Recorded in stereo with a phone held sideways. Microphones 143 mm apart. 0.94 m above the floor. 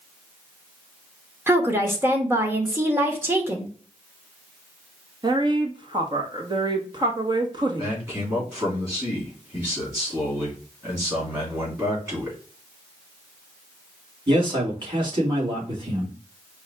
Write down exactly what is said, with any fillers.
How could I stand by and see life taken? Very proper, very proper way of putting it. Man came up from the sea, he said slowly, and some men went back to it. Yes, I will cast in my lot with him.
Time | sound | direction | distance
1.5 | a woman speaking | 15° right (ahead or behind) | 1.2 m
5.2 | a woman speaking | 35° right (ahead or behind) | 1.1 m
7.8 | a man speaking | 25° right (ahead or behind) | 3 m
14.3 | a man speaking | 35° right (ahead or behind) | 2.5 m